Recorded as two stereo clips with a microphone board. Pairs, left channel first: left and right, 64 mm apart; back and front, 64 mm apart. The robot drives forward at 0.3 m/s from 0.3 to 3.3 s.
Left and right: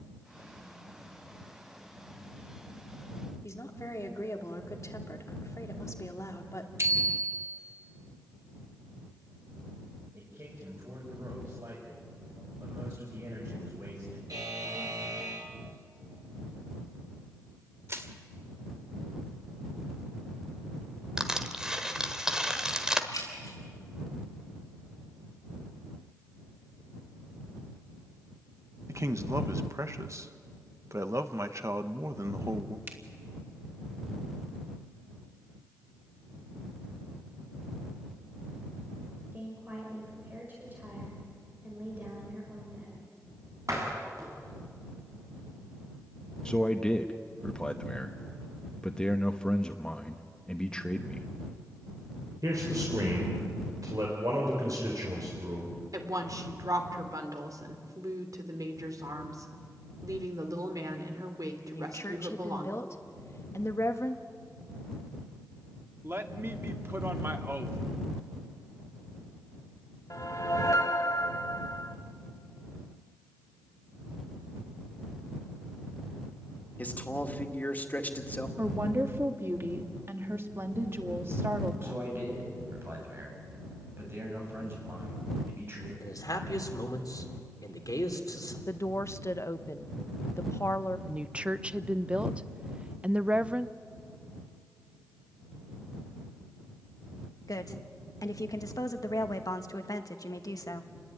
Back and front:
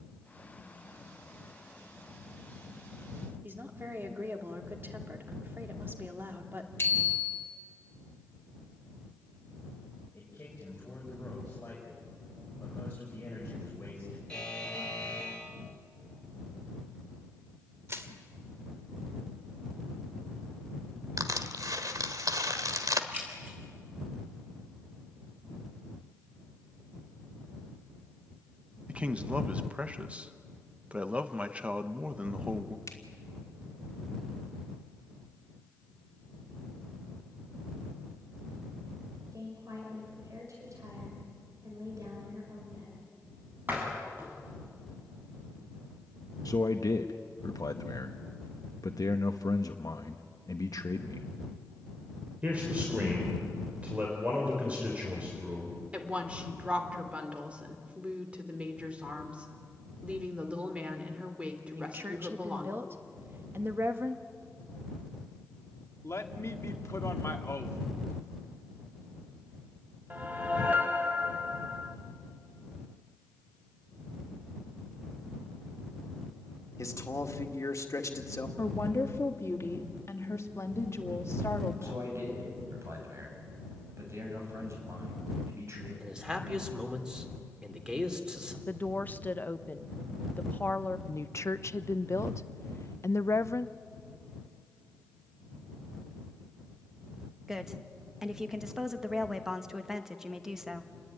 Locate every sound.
3.4 s a woman speaking: 55° left, 2.5 m
6.8 s a bicycle bell: 130° right, 3.5 m
10.1 s a man speaking: 115° right, 5.5 m
14.3 s a buzzer: 105° right, 5.5 m
17.9 s crushing: 45° right, 1.9 m
21.2 s crushing: 10° right, 1.6 m
23.1 s keys jangling: 65° left, 7 m
28.9 s a man speaking: 65° right, 1.2 m
32.9 s a finger snap: 145° right, 2.5 m
39.3 s a woman speaking: 30° right, 5.5 m
43.7 s a door slam: 60° right, 8 m
46.5 s a man speaking: 165° left, 1.0 m
52.4 s a man speaking: 65° right, 4 m
55.9 s a woman speaking: 70° right, 3 m
61.7 s a woman speaking: 50° left, 1.6 m
66.0 s a man speaking: 140° right, 1.9 m
70.1 s a whoosh: 60° left, 1.6 m
76.8 s a man speaking: 150° left, 2 m
78.6 s a woman speaking: 140° right, 1.8 m
81.8 s a man speaking: 40° right, 8 m
86.0 s a man speaking: 80° left, 3 m
88.7 s a woman speaking: 125° left, 1.0 m
91.1 s a woman speaking: 155° right, 0.7 m
97.5 s a woman speaking: 80° left, 1.5 m